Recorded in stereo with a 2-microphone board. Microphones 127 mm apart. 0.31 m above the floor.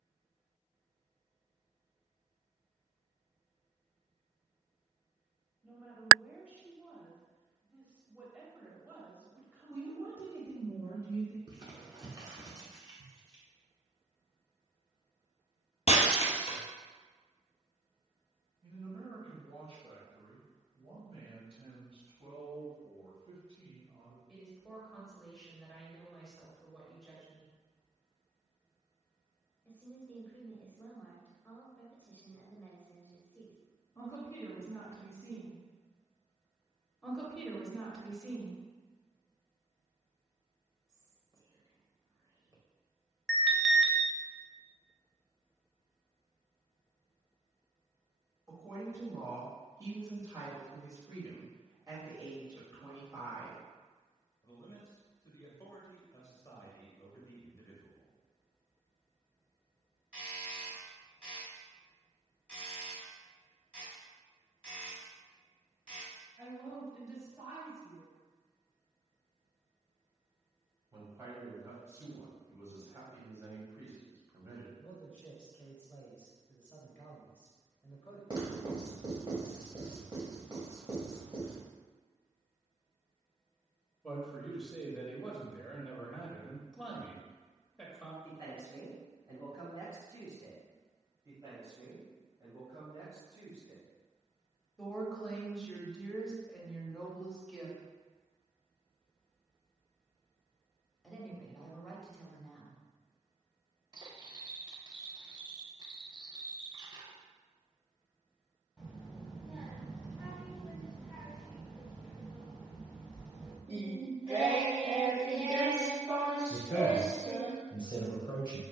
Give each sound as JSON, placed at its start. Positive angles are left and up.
{"t": 5.6, "sound": "a woman speaking", "side_deg": -10, "distance_m": 1.0}
{"t": 9.7, "sound": "a woman speaking", "side_deg": -20, "distance_m": 1.3}
{"t": 11.5, "sound": "crumpling", "side_deg": -30, "distance_m": 1.1}
{"t": 15.9, "sound": "breaking glass", "side_deg": 55, "distance_m": 0.7}
{"t": 18.6, "sound": "a man speaking", "side_deg": -45, "distance_m": 1.3}
{"t": 24.3, "sound": "a woman speaking", "side_deg": 0, "distance_m": 1.0}
{"t": 29.6, "sound": "a woman speaking", "side_deg": 10, "distance_m": 0.9}
{"t": 34.0, "sound": "a woman speaking", "side_deg": 20, "distance_m": 1.3}
{"t": 37.0, "sound": "a woman speaking", "side_deg": 5, "distance_m": 1.0}
{"t": 40.9, "sound": "whispering", "side_deg": -30, "distance_m": 0.9}
{"t": 43.3, "sound": "an alarm", "side_deg": 5, "distance_m": 0.6}
{"t": 48.5, "sound": "a woman speaking", "side_deg": -30, "distance_m": 1.5}
{"t": 54.4, "sound": "a man speaking", "side_deg": 25, "distance_m": 0.9}
{"t": 60.1, "sound": "a doorbell", "side_deg": -10, "distance_m": 2.0}
{"t": 66.4, "sound": "a woman speaking", "side_deg": -25, "distance_m": 1.9}
{"t": 70.9, "sound": "a man speaking", "side_deg": -25, "distance_m": 1.4}
{"t": 74.8, "sound": "a man speaking", "side_deg": 15, "distance_m": 1.0}
{"t": 78.3, "sound": "writing", "side_deg": -40, "distance_m": 1.3}
{"t": 84.0, "sound": "a man speaking", "side_deg": 5, "distance_m": 0.9}
{"t": 88.2, "sound": "a man speaking", "side_deg": -40, "distance_m": 1.7}
{"t": 91.2, "sound": "a man speaking", "side_deg": -30, "distance_m": 1.4}
{"t": 94.8, "sound": "a woman speaking", "side_deg": 5, "distance_m": 1.1}
{"t": 101.0, "sound": "a woman speaking", "side_deg": 5, "distance_m": 1.0}
{"t": 103.9, "sound": "cutlery clinking", "side_deg": -35, "distance_m": 0.5}
{"t": 108.8, "sound": "a child speaking", "side_deg": -10, "distance_m": 1.5}
{"t": 113.7, "sound": "singing", "side_deg": -20, "distance_m": 1.6}
{"t": 116.5, "sound": "a man speaking", "side_deg": 35, "distance_m": 1.1}